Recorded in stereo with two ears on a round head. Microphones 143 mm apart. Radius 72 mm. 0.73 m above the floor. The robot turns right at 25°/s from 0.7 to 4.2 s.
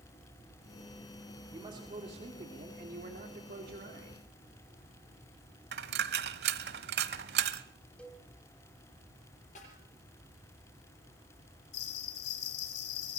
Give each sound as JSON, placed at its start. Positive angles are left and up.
{"t": 1.5, "sound": "a man speaking", "azimuth_deg": -150, "distance_m": 2.5}
{"t": 5.7, "sound": "a dropped coin", "side_deg": -70, "distance_m": 1.1}
{"t": 8.0, "sound": "a cowbell", "side_deg": 5, "distance_m": 2.0}
{"t": 9.6, "sound": "a snare drum", "side_deg": 45, "distance_m": 7.0}
{"t": 11.7, "sound": "a bell", "side_deg": 75, "distance_m": 4.0}